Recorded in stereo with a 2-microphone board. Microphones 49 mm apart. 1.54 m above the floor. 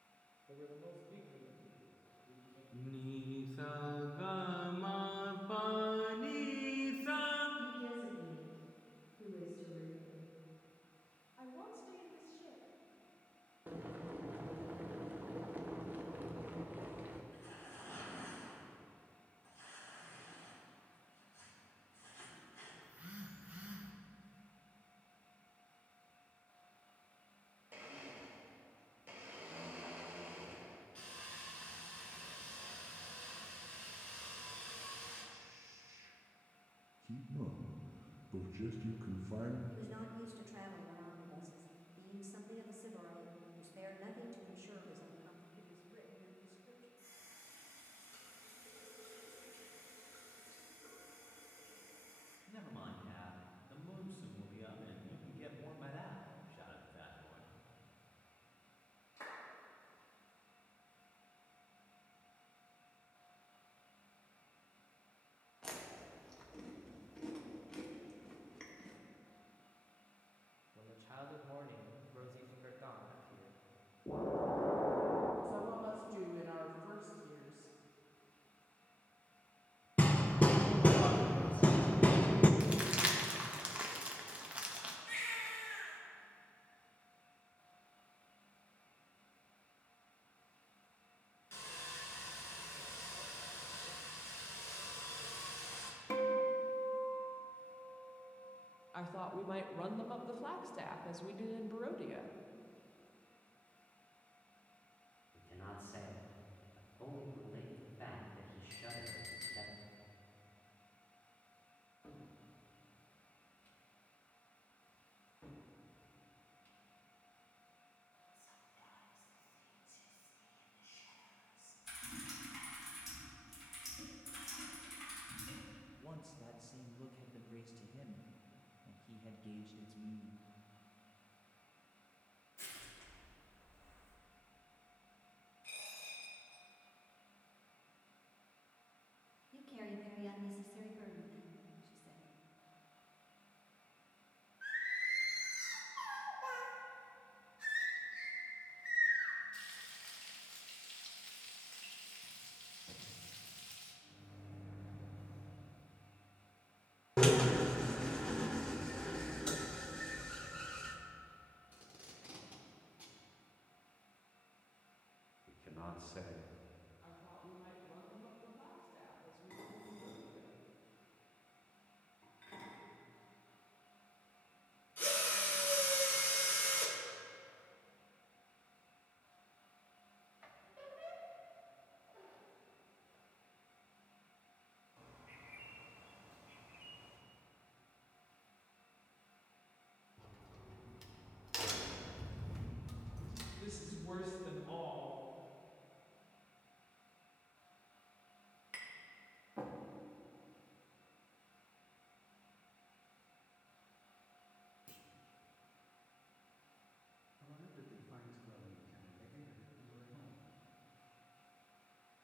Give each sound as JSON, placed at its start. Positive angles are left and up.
{"t": 0.5, "sound": "a man speaking", "side_deg": -50, "distance_m": 0.7}
{"t": 2.7, "sound": "singing", "side_deg": 20, "distance_m": 0.7}
{"t": 7.6, "sound": "a woman speaking", "side_deg": 30, "distance_m": 1.7}
{"t": 11.4, "sound": "a woman speaking", "side_deg": 55, "distance_m": 1.9}
{"t": 13.7, "sound": "boiling", "side_deg": -40, "distance_m": 0.5}
{"t": 17.3, "sound": "tearing paper", "side_deg": 70, "distance_m": 2.5}
{"t": 22.8, "sound": "a phone buzzing", "side_deg": -30, "distance_m": 1.0}
{"t": 27.7, "sound": "a blender", "side_deg": -40, "distance_m": 0.9}
{"t": 30.9, "sound": "sawing", "side_deg": 25, "distance_m": 2.5}
{"t": 35.3, "sound": "a man speaking", "side_deg": -75, "distance_m": 0.6}
{"t": 39.7, "sound": "a woman speaking", "side_deg": -65, "distance_m": 1.1}
{"t": 45.6, "sound": "a woman speaking", "side_deg": -55, "distance_m": 1.0}
{"t": 47.0, "sound": "a running tap", "side_deg": 75, "distance_m": 3.0}
{"t": 52.5, "sound": "a man speaking", "side_deg": 40, "distance_m": 1.3}
{"t": 59.2, "sound": "a clap", "side_deg": 80, "distance_m": 2.5}
{"t": 65.6, "sound": "chewing", "side_deg": 15, "distance_m": 1.0}
{"t": 70.8, "sound": "a man speaking", "side_deg": -70, "distance_m": 0.9}
{"t": 74.1, "sound": "an explosion", "side_deg": 80, "distance_m": 0.8}
{"t": 75.4, "sound": "a woman speaking", "side_deg": -55, "distance_m": 0.8}
{"t": 80.0, "sound": "hammering", "side_deg": 30, "distance_m": 0.5}
{"t": 82.6, "sound": "crumpling", "side_deg": -25, "distance_m": 0.8}
{"t": 85.0, "sound": "a baby crying", "side_deg": 25, "distance_m": 1.8}
{"t": 91.5, "sound": "sawing", "side_deg": 60, "distance_m": 1.0}
{"t": 96.1, "sound": "a guitar", "side_deg": 70, "distance_m": 0.6}
{"t": 98.9, "sound": "a woman speaking", "side_deg": 10, "distance_m": 0.7}
{"t": 105.3, "sound": "a man speaking", "side_deg": 50, "distance_m": 1.9}
{"t": 108.7, "sound": "a clink", "side_deg": -10, "distance_m": 1.4}
{"t": 112.0, "sound": "a cupboard door", "side_deg": 35, "distance_m": 1.3}
{"t": 118.3, "sound": "whispering", "side_deg": 55, "distance_m": 1.9}
{"t": 121.8, "sound": "typing on a keyboard", "side_deg": -5, "distance_m": 2.5}
{"t": 126.0, "sound": "a man speaking", "side_deg": 5, "distance_m": 0.5}
{"t": 132.6, "sound": "crushing", "side_deg": 80, "distance_m": 2.5}
{"t": 135.6, "sound": "a dropped coin", "side_deg": 45, "distance_m": 1.9}
{"t": 139.5, "sound": "a woman speaking", "side_deg": 5, "distance_m": 1.6}
{"t": 144.6, "sound": "singing", "side_deg": -25, "distance_m": 1.2}
{"t": 149.5, "sound": "frying", "side_deg": 25, "distance_m": 1.2}
{"t": 154.0, "sound": "a microwave", "side_deg": 55, "distance_m": 3.0}
{"t": 157.2, "sound": "a drill", "side_deg": 15, "distance_m": 0.7}
{"t": 161.7, "sound": "tape being pulled", "side_deg": -30, "distance_m": 1.3}
{"t": 165.5, "sound": "a man speaking", "side_deg": 25, "distance_m": 0.9}
{"t": 167.0, "sound": "a woman speaking", "side_deg": 40, "distance_m": 1.4}
{"t": 169.5, "sound": "dishes clattering", "side_deg": 35, "distance_m": 1.7}
{"t": 175.0, "sound": "a drill", "side_deg": 40, "distance_m": 1.0}
{"t": 180.4, "sound": "a squeak", "side_deg": -30, "distance_m": 1.1}
{"t": 185.0, "sound": "a bird", "side_deg": -35, "distance_m": 1.1}
{"t": 190.2, "sound": "a crack", "side_deg": -5, "distance_m": 1.3}
{"t": 193.6, "sound": "a woman speaking", "side_deg": 5, "distance_m": 3.0}
{"t": 198.7, "sound": "tapping", "side_deg": -35, "distance_m": 1.3}
{"t": 204.9, "sound": "a clunk", "side_deg": -25, "distance_m": 0.7}
{"t": 207.4, "sound": "a man speaking", "side_deg": -30, "distance_m": 0.9}